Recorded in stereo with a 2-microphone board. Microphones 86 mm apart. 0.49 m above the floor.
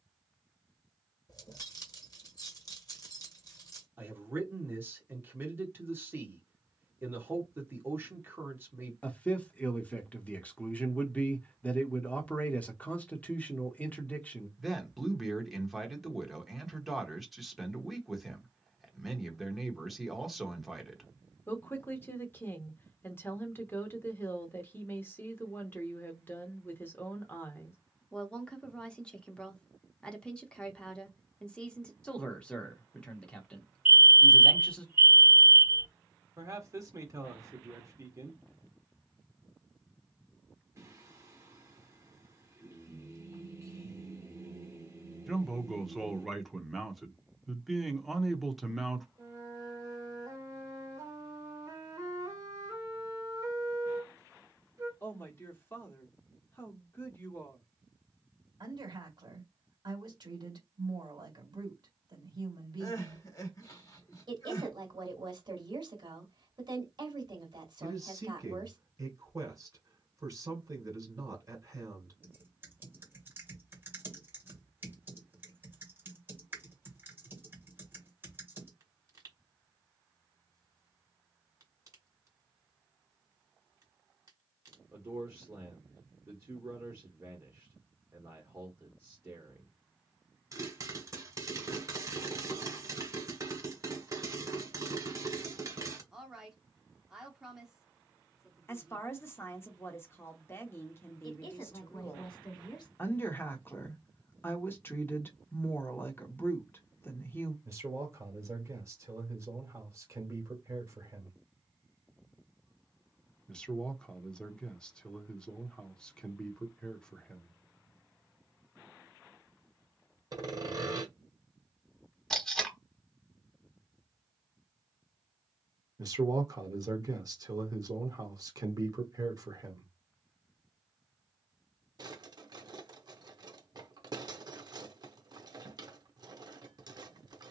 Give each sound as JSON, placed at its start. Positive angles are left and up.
{"t": 1.3, "sound": "keys jangling", "side_deg": 45, "distance_m": 1.0}
{"t": 4.0, "sound": "a man speaking", "side_deg": -25, "distance_m": 1.1}
{"t": 9.0, "sound": "a man speaking", "side_deg": 15, "distance_m": 0.8}
{"t": 14.6, "sound": "a man speaking", "side_deg": 0, "distance_m": 1.0}
{"t": 21.5, "sound": "a woman speaking", "side_deg": 25, "distance_m": 0.9}
{"t": 28.1, "sound": "a woman speaking", "side_deg": 10, "distance_m": 0.8}
{"t": 32.0, "sound": "a man speaking", "side_deg": 10, "distance_m": 1.2}
{"t": 33.9, "sound": "a fire alarm", "side_deg": -20, "distance_m": 1.7}
{"t": 36.4, "sound": "a man speaking", "side_deg": -40, "distance_m": 1.3}
{"t": 40.8, "sound": "singing", "side_deg": -35, "distance_m": 0.9}
{"t": 45.3, "sound": "a man speaking", "side_deg": 0, "distance_m": 0.7}
{"t": 49.2, "sound": "a flute", "side_deg": -40, "distance_m": 1.8}
{"t": 55.0, "sound": "a man speaking", "side_deg": 25, "distance_m": 1.4}
{"t": 58.6, "sound": "a woman speaking", "side_deg": -55, "distance_m": 1.6}
{"t": 62.8, "sound": "crying", "side_deg": 40, "distance_m": 1.3}
{"t": 64.3, "sound": "a woman speaking", "side_deg": -60, "distance_m": 1.7}
{"t": 67.8, "sound": "a man speaking", "side_deg": -45, "distance_m": 2.0}
{"t": 72.2, "sound": "typing on a keyboard", "side_deg": -25, "distance_m": 1.8}
{"t": 78.8, "sound": "a pop", "side_deg": -45, "distance_m": 2.0}
{"t": 84.9, "sound": "a man speaking", "side_deg": -30, "distance_m": 1.0}
{"t": 90.5, "sound": "a pop", "side_deg": -40, "distance_m": 1.9}
{"t": 96.1, "sound": "a woman speaking", "side_deg": -5, "distance_m": 1.0}
{"t": 98.7, "sound": "a woman speaking", "side_deg": 30, "distance_m": 0.9}
{"t": 101.2, "sound": "a woman speaking", "side_deg": 55, "distance_m": 1.3}
{"t": 103.0, "sound": "a woman speaking", "side_deg": 25, "distance_m": 0.8}
{"t": 107.7, "sound": "a man speaking", "side_deg": -35, "distance_m": 1.8}
{"t": 113.5, "sound": "a man speaking", "side_deg": 10, "distance_m": 0.7}
{"t": 120.3, "sound": "sawing", "side_deg": -50, "distance_m": 1.8}
{"t": 122.3, "sound": "tape being pulled", "side_deg": 10, "distance_m": 1.2}
{"t": 126.0, "sound": "a man speaking", "side_deg": -45, "distance_m": 0.9}
{"t": 132.0, "sound": "a drawer", "side_deg": -55, "distance_m": 0.6}